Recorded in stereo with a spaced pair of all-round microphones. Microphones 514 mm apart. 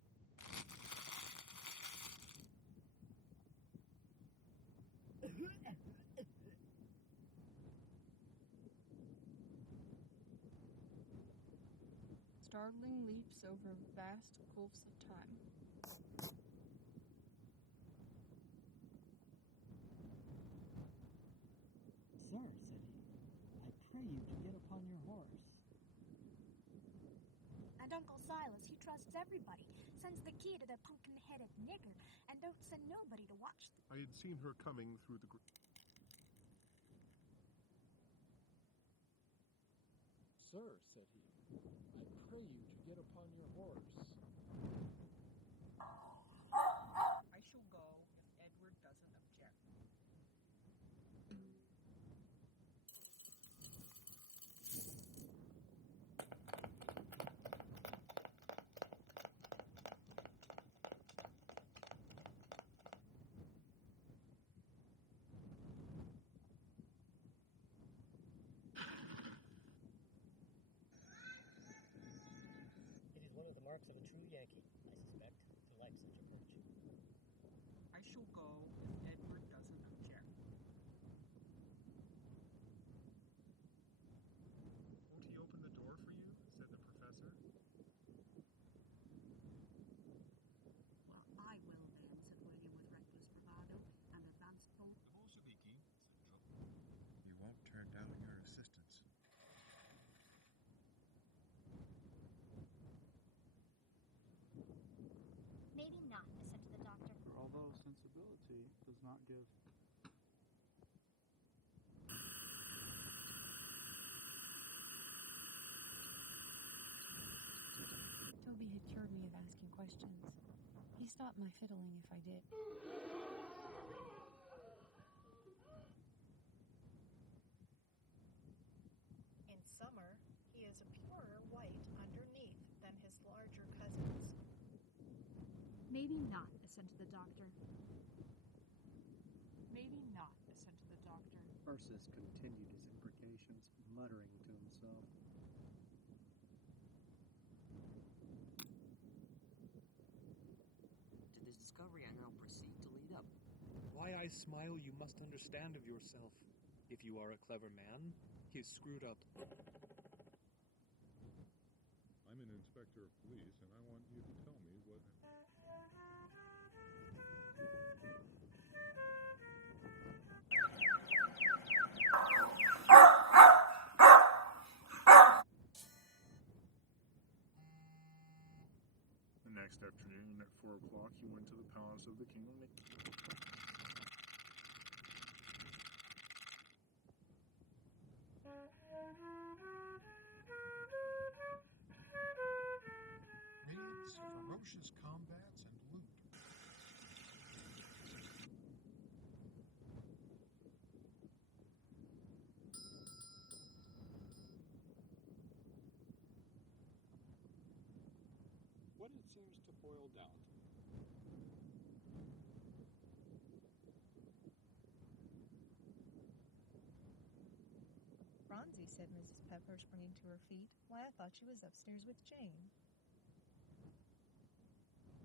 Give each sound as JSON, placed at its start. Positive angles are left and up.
{"t": 0.4, "sound": "crumpling", "side_deg": 35}
{"t": 5.2, "sound": "a cough", "side_deg": -15}
{"t": 12.4, "sound": "a woman speaking", "side_deg": -60}
{"t": 15.8, "sound": "writing", "side_deg": 5}
{"t": 22.2, "sound": "a man speaking", "side_deg": 15}
{"t": 27.8, "sound": "a woman speaking", "side_deg": -45}
{"t": 33.9, "sound": "a man speaking", "side_deg": 35}
{"t": 35.5, "sound": "crushing", "side_deg": 65}
{"t": 40.4, "sound": "a man speaking", "side_deg": 10}
{"t": 45.8, "sound": "a dog barking", "side_deg": -45}
{"t": 47.3, "sound": "a woman speaking", "side_deg": 60}
{"t": 51.3, "sound": "a snare drum", "side_deg": -20}
{"t": 52.9, "sound": "a dropped coin", "side_deg": 35}
{"t": 56.2, "sound": "running footsteps", "side_deg": -65}
{"t": 68.8, "sound": "a zipper", "side_deg": -60}
{"t": 70.9, "sound": "a shout", "side_deg": -55}
{"t": 73.1, "sound": "a man speaking", "side_deg": 15}
{"t": 77.9, "sound": "a woman speaking", "side_deg": -45}
{"t": 85.1, "sound": "a man speaking", "side_deg": -85}
{"t": 91.1, "sound": "a woman speaking", "side_deg": -50}
{"t": 95.0, "sound": "a man speaking", "side_deg": -90}
{"t": 97.2, "sound": "a man speaking", "side_deg": -55}
{"t": 99.2, "sound": "a sliding door", "side_deg": 50}
{"t": 105.7, "sound": "a woman speaking", "side_deg": 80}
{"t": 107.2, "sound": "a man speaking", "side_deg": -50}
{"t": 109.7, "sound": "a drawer", "side_deg": 0}
{"t": 112.1, "sound": "a hiss", "side_deg": -30}
{"t": 118.4, "sound": "a woman speaking", "side_deg": -60}
{"t": 122.5, "sound": "a gasp", "side_deg": 0}
{"t": 129.5, "sound": "a woman speaking", "side_deg": -80}
{"t": 135.9, "sound": "a woman speaking", "side_deg": 30}
{"t": 139.7, "sound": "a woman speaking", "side_deg": -50}
{"t": 141.7, "sound": "a man speaking", "side_deg": -30}
{"t": 148.6, "sound": "breaking glass", "side_deg": -5}
{"t": 151.3, "sound": "a man speaking", "side_deg": 40}
{"t": 153.9, "sound": "a man speaking", "side_deg": 15}
{"t": 159.3, "sound": "cutlery clinking", "side_deg": 5}
{"t": 162.2, "sound": "a man speaking", "side_deg": 0}
{"t": 165.2, "sound": "a flute", "side_deg": 50}
{"t": 170.5, "sound": "an alarm", "side_deg": 65}
{"t": 172.1, "sound": "a dog barking", "side_deg": -35}
{"t": 175.7, "sound": "a chime", "side_deg": -60}
{"t": 177.5, "sound": "a phone buzzing", "side_deg": -75}
{"t": 179.4, "sound": "a man speaking", "side_deg": -30}
{"t": 182.8, "sound": "a rattle", "side_deg": 35}
{"t": 188.4, "sound": "a flute", "side_deg": -5}
{"t": 193.6, "sound": "a man speaking", "side_deg": -50}
{"t": 196.3, "sound": "a running tap", "side_deg": -70}
{"t": 202.7, "sound": "a doorbell", "side_deg": 10}
{"t": 209.0, "sound": "a man speaking", "side_deg": -15}
{"t": 218.5, "sound": "a woman speaking", "side_deg": 65}